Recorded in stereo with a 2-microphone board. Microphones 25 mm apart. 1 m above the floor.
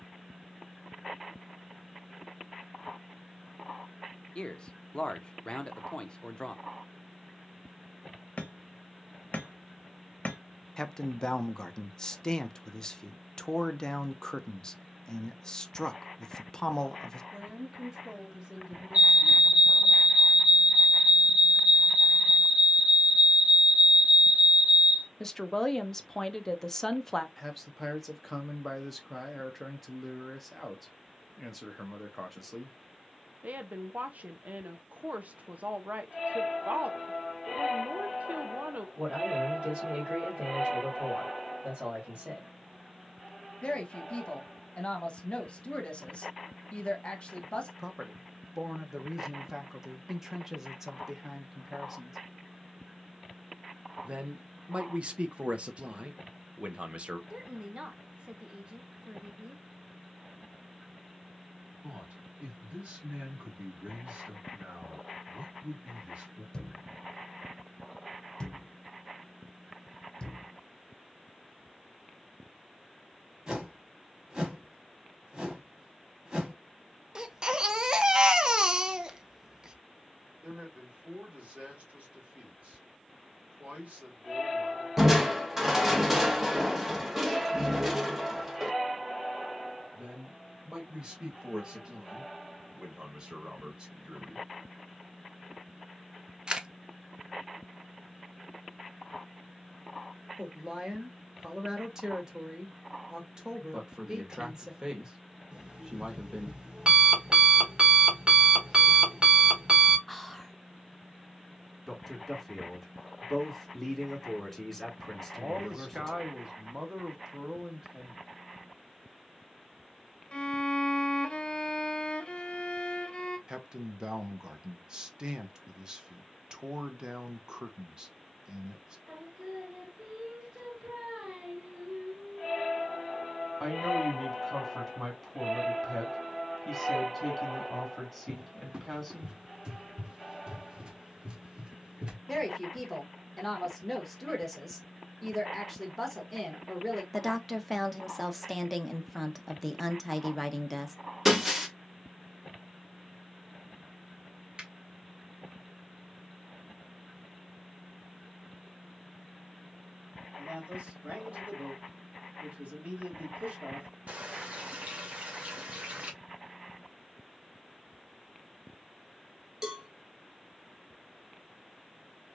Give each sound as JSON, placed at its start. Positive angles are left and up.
{"t": 4.3, "sound": "a man speaking", "side_deg": 40, "distance_m": 0.7}
{"t": 8.4, "sound": "hammering", "side_deg": 75, "distance_m": 0.9}
{"t": 10.8, "sound": "a man speaking", "side_deg": 30, "distance_m": 0.6}
{"t": 17.3, "sound": "a woman speaking", "side_deg": -40, "distance_m": 2.0}
{"t": 18.9, "sound": "a fire alarm", "side_deg": -50, "distance_m": 2.5}
{"t": 25.2, "sound": "a woman speaking", "side_deg": 20, "distance_m": 0.5}
{"t": 27.4, "sound": "a man speaking", "side_deg": 5, "distance_m": 0.7}
{"t": 33.4, "sound": "a woman speaking", "side_deg": -80, "distance_m": 0.6}
{"t": 39.0, "sound": "a man speaking", "side_deg": -55, "distance_m": 1.8}
{"t": 43.6, "sound": "a woman speaking", "side_deg": 50, "distance_m": 1.1}
{"t": 47.8, "sound": "a man speaking", "side_deg": -20, "distance_m": 0.8}
{"t": 54.0, "sound": "a man speaking", "side_deg": -55, "distance_m": 0.7}
{"t": 57.3, "sound": "a woman speaking", "side_deg": -40, "distance_m": 0.9}
{"t": 61.8, "sound": "a man speaking", "side_deg": -55, "distance_m": 2.5}
{"t": 66.5, "sound": "a thud", "side_deg": 35, "distance_m": 1.0}
{"t": 73.5, "sound": "a whoosh", "side_deg": -35, "distance_m": 1.7}
{"t": 77.2, "sound": "a baby crying", "side_deg": -35, "distance_m": 0.5}
{"t": 80.4, "sound": "a man speaking", "side_deg": -70, "distance_m": 2.5}
{"t": 85.0, "sound": "crushing", "side_deg": -10, "distance_m": 1.1}
{"t": 89.9, "sound": "a man speaking", "side_deg": -35, "distance_m": 1.5}
{"t": 96.5, "sound": "a camera shutter", "side_deg": -35, "distance_m": 0.5}
{"t": 100.4, "sound": "a woman speaking", "side_deg": -30, "distance_m": 1.4}
{"t": 103.7, "sound": "a man speaking", "side_deg": -35, "distance_m": 1.4}
{"t": 105.5, "sound": "an alarm clock", "side_deg": -45, "distance_m": 1.6}
{"t": 110.1, "sound": "whispering", "side_deg": 0, "distance_m": 1.1}
{"t": 111.9, "sound": "a man speaking", "side_deg": 15, "distance_m": 1.6}
{"t": 115.3, "sound": "a man speaking", "side_deg": -25, "distance_m": 1.3}
{"t": 120.3, "sound": "a violin", "side_deg": 35, "distance_m": 0.6}
{"t": 123.5, "sound": "a man speaking", "side_deg": -30, "distance_m": 0.8}
{"t": 129.1, "sound": "singing", "side_deg": -40, "distance_m": 1.2}
{"t": 133.6, "sound": "a woman speaking", "side_deg": 10, "distance_m": 1.7}
{"t": 138.3, "sound": "a cupboard door", "side_deg": -40, "distance_m": 0.8}
{"t": 142.3, "sound": "a woman speaking", "side_deg": 10, "distance_m": 1.1}
{"t": 147.1, "sound": "a woman speaking", "side_deg": -5, "distance_m": 0.7}
{"t": 151.2, "sound": "breaking glass", "side_deg": -15, "distance_m": 1.1}
{"t": 154.6, "sound": "a finger snap", "side_deg": -40, "distance_m": 1.2}
{"t": 160.4, "sound": "a man speaking", "side_deg": -80, "distance_m": 2.0}
{"t": 164.1, "sound": "a running tap", "side_deg": -75, "distance_m": 1.3}
{"t": 169.6, "sound": "a cowbell", "side_deg": -20, "distance_m": 1.1}